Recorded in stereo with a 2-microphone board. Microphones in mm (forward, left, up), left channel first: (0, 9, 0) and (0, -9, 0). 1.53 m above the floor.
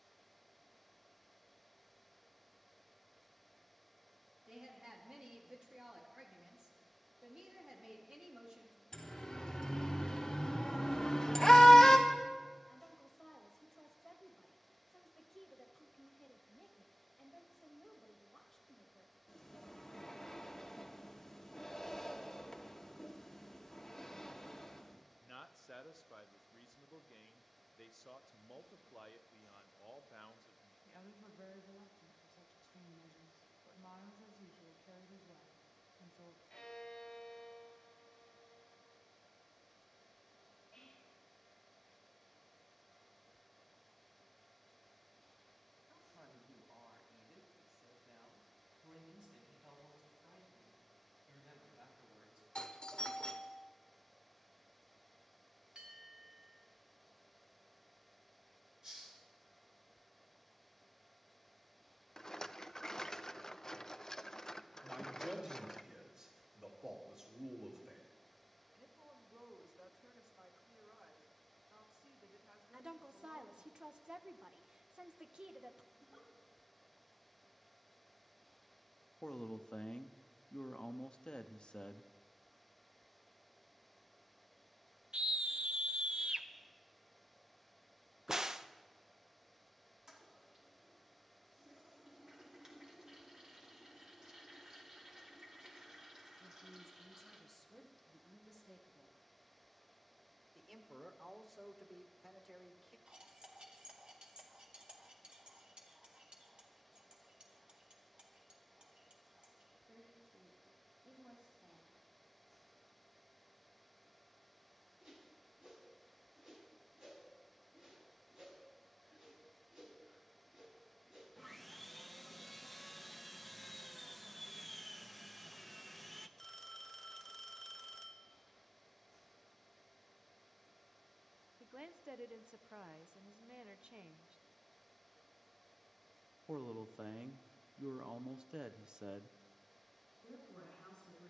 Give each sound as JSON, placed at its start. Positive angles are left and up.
{"t": 4.5, "sound": "a woman speaking", "side_deg": -60, "distance_m": 3.5}
{"t": 8.9, "sound": "a siren", "side_deg": 35, "distance_m": 3.5}
{"t": 12.7, "sound": "a woman speaking", "side_deg": 25, "distance_m": 1.1}
{"t": 19.3, "sound": "breathing", "side_deg": 20, "distance_m": 1.2}
{"t": 25.2, "sound": "a man speaking", "side_deg": 5, "distance_m": 0.7}
{"t": 30.9, "sound": "a woman speaking", "side_deg": 10, "distance_m": 1.5}
{"t": 36.5, "sound": "a violin", "side_deg": 45, "distance_m": 2.5}
{"t": 40.7, "sound": "whispering", "side_deg": 40, "distance_m": 2.0}
{"t": 45.9, "sound": "a woman speaking", "side_deg": -15, "distance_m": 2.0}
{"t": 48.8, "sound": "a man speaking", "side_deg": -60, "distance_m": 7.5}
{"t": 52.5, "sound": "a doorbell", "side_deg": 70, "distance_m": 1.1}
{"t": 55.8, "sound": "a bell", "side_deg": -75, "distance_m": 3.5}
{"t": 58.8, "sound": "a hiss", "side_deg": -45, "distance_m": 4.0}
{"t": 62.2, "sound": "a rattle", "side_deg": 30, "distance_m": 0.6}
{"t": 64.8, "sound": "a man speaking", "side_deg": -30, "distance_m": 2.0}
{"t": 68.7, "sound": "a woman speaking", "side_deg": -40, "distance_m": 1.6}
{"t": 72.7, "sound": "a woman speaking", "side_deg": -65, "distance_m": 1.0}
{"t": 75.9, "sound": "a giggle", "side_deg": -25, "distance_m": 2.5}
{"t": 79.2, "sound": "a man speaking", "side_deg": 80, "distance_m": 0.6}
{"t": 85.1, "sound": "a scream", "side_deg": -80, "distance_m": 1.1}
{"t": 88.3, "sound": "a crack", "side_deg": -30, "distance_m": 0.6}
{"t": 90.1, "sound": "a toilet flushing", "side_deg": -40, "distance_m": 2.5}
{"t": 96.4, "sound": "a woman speaking", "side_deg": 0, "distance_m": 1.3}
{"t": 100.5, "sound": "a man speaking", "side_deg": 5, "distance_m": 1.1}
{"t": 103.1, "sound": "cutlery clinking", "side_deg": -75, "distance_m": 2.0}
{"t": 109.9, "sound": "a woman speaking", "side_deg": -50, "distance_m": 3.0}
{"t": 115.0, "sound": "a whoosh", "side_deg": -50, "distance_m": 6.5}
{"t": 121.4, "sound": "sawing", "side_deg": 0, "distance_m": 0.7}
{"t": 126.4, "sound": "a phone ringing", "side_deg": 15, "distance_m": 1.1}
{"t": 131.6, "sound": "a woman speaking", "side_deg": -65, "distance_m": 0.6}
{"t": 136.5, "sound": "a man speaking", "side_deg": -50, "distance_m": 0.5}
{"t": 140.2, "sound": "a woman speaking", "side_deg": 40, "distance_m": 8.0}